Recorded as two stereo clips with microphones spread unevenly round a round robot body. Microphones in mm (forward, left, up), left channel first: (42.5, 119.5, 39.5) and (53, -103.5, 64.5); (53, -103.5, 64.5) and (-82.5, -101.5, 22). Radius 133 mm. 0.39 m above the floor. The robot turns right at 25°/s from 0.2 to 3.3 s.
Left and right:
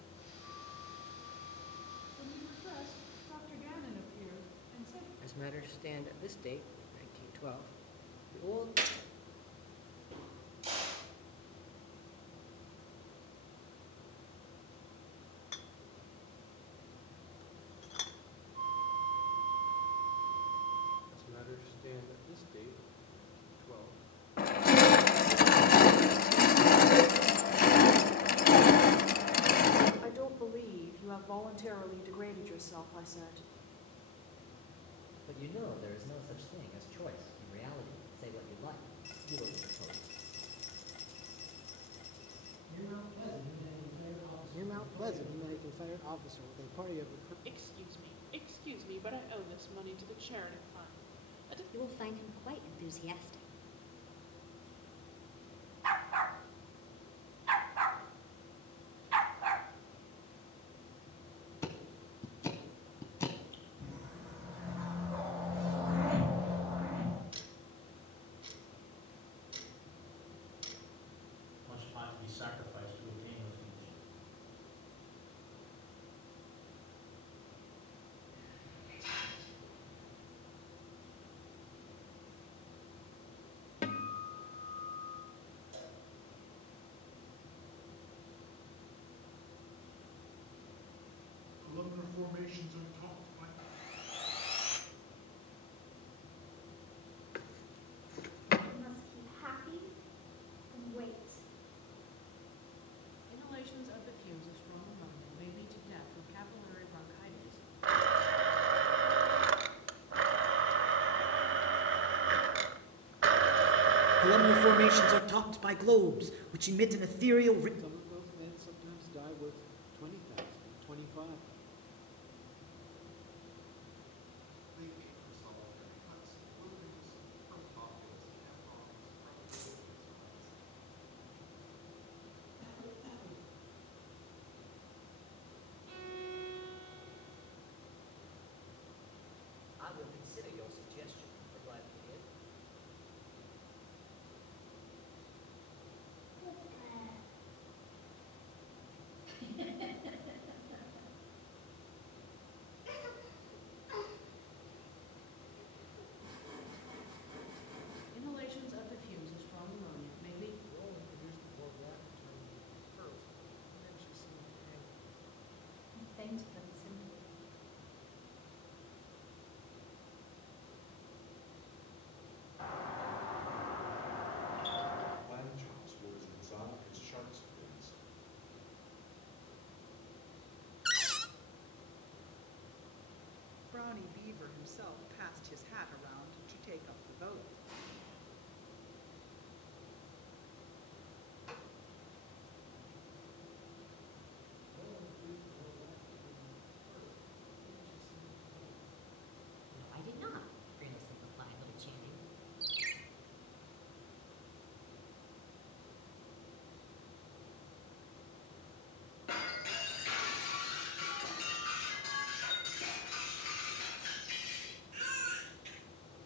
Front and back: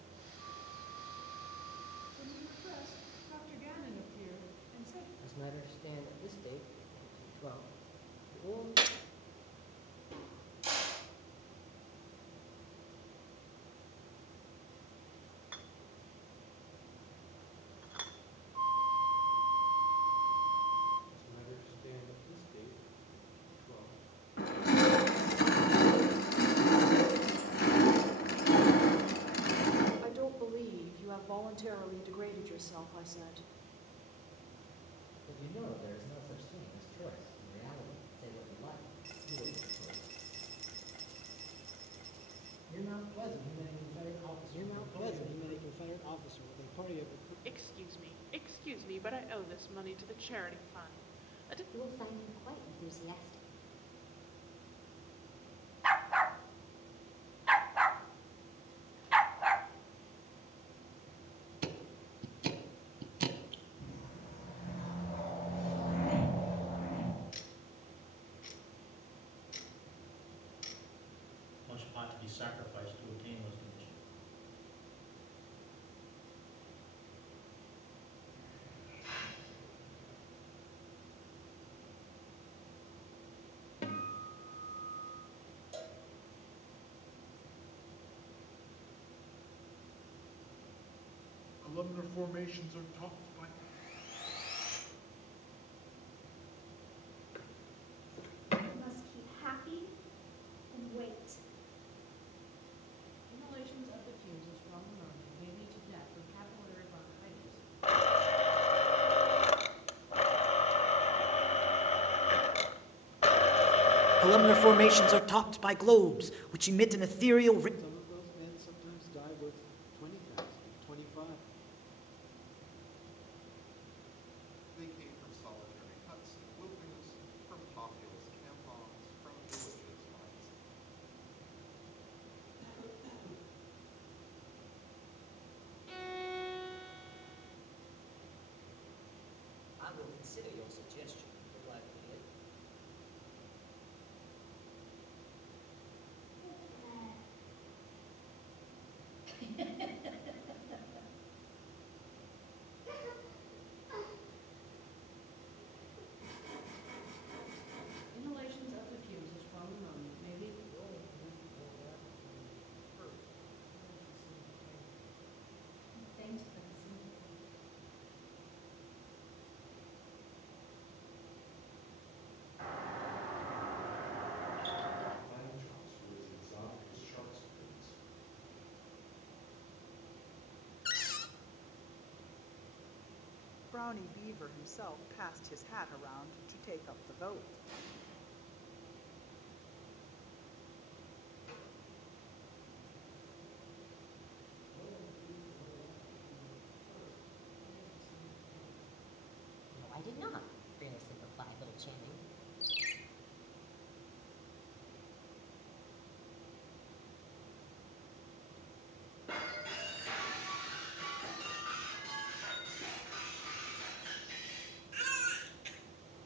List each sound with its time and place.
0.3 s a flute: 55° right, 9.5 m; by 2.1 s 15° right, 9.5 m
2.2 s a woman speaking: 150° left, 3 m; by 5.1 s straight behind, 3 m
5.2 s a man speaking: 70° left, 1.3 m
8.8 s a gunshot: 145° right, 1.3 m
10.1 s a crack: 150° right, 3 m
15.5 s a rattle: 130° left, 0.7 m
18.6 s a flute: 145° right, 0.7 m
21.1 s a man speaking: 40° left, 1.7 m
24.4 s crushing: 40° left, 0.8 m
30.0 s a woman speaking: 165° left, 1.6 m
35.3 s a man speaking: 60° left, 1.7 m
39.0 s keys jangling: 155° left, 1.2 m
42.7 s a man speaking: 125° right, 7 m
44.5 s a man speaking: 15° right, 0.8 m
47.5 s a woman speaking: 145° right, 1.2 m
51.7 s a woman speaking: 75° left, 1.5 m
55.8 s a dog barking: 100° right, 0.9 m
61.6 s ticking: 175° left, 0.8 m
63.8 s a whoosh: 10° right, 9 m
67.3 s ticking: 20° right, 1.6 m
71.7 s a man speaking: 165° right, 6.5 m
78.3 s a hiss: 95° left, 5 m
83.8 s a guitar: 50° left, 1.1 m
85.7 s a cowbell: 130° right, 2.5 m
91.6 s a man speaking: 85° right, 4.5 m
93.6 s sawing: 35° left, 1.9 m
97.3 s a drawer: 55° left, 0.9 m
98.7 s a woman speaking: 175° right, 3 m
103.3 s a woman speaking: 125° left, 2.5 m
107.8 s a blender: 50° right, 0.6 m
114.2 s a man speaking: 110° right, 1.0 m
117.8 s a man speaking: 45° right, 1.3 m
120.4 s a microwave: 75° right, 0.7 m
124.7 s a man speaking: 95° right, 4.5 m
129.5 s a dropped coin: 90° right, 4 m
132.6 s a cough: straight behind, 7 m
135.9 s a violin: 95° right, 1.0 m
139.8 s a man speaking: 175° right, 2.5 m
146.4 s a child speaking: 50° left, 8 m
149.3 s a giggle: 155° right, 7.5 m
152.8 s a gasp: 110° left, 3 m
156.2 s sawing: 160° right, 4 m
158.1 s a woman speaking: 140° left, 3.5 m
160.6 s a man speaking: 85° left, 1.9 m
165.9 s a woman speaking: 15° left, 4.5 m
172.6 s a doorbell: 160° left, 6 m
175.2 s a man speaking: 30° left, 7 m
180.8 s a cupboard door: 5° left, 0.7 m
183.7 s a woman speaking: 85° right, 1.0 m
187.7 s an explosion: straight behind, 8 m
191.5 s a gunshot: 5° left, 2.5 m
194.7 s a man speaking: 25° right, 10 m
199.7 s a woman speaking: 70° right, 2 m
202.6 s a ringtone: 45° right, 1.1 m
209.3 s breaking glass: 100° left, 4 m
214.9 s a baby crying: 150° right, 3.5 m